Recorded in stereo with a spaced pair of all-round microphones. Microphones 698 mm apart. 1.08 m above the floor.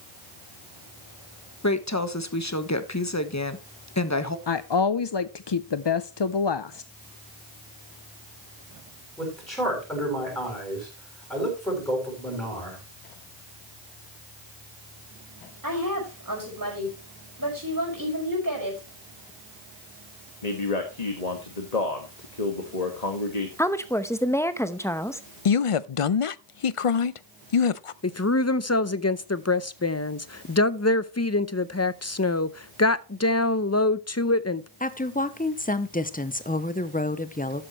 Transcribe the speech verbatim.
Fate tells us we shall get pizza again, and I hope... I always like to keep the best till the last. With the chart under my eyes, I look for the Gulf of Manaar. I have, answered Marie, but she won't even look at it. Maybe Rakid wanted the dog to kill before a congregation. How much worse is the mayor, Cousin Charles? You have done that? He cried. You have... They threw themselves against their breastbands, dug their feet into the packed snow, got down low to it, and... After walking some distance over the road of yellow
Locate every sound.
1.6 s a woman speaking: 25° left (ahead or behind), 1.1 m
4.5 s a woman speaking: 45° left (ahead or behind), 0.5 m
9.2 s a man speaking: 5° left (ahead or behind), 7 m
15.6 s a woman speaking: 30° right (ahead or behind), 5.5 m
20.4 s a man speaking: 75° left (ahead or behind), 1.7 m
23.6 s a woman speaking: 5° left (ahead or behind), 0.8 m
25.4 s a woman speaking: 55° left (ahead or behind), 0.6 m
28.0 s a woman speaking: 25° left (ahead or behind), 0.7 m
34.8 s a woman speaking: 15° left (ahead or behind), 0.7 m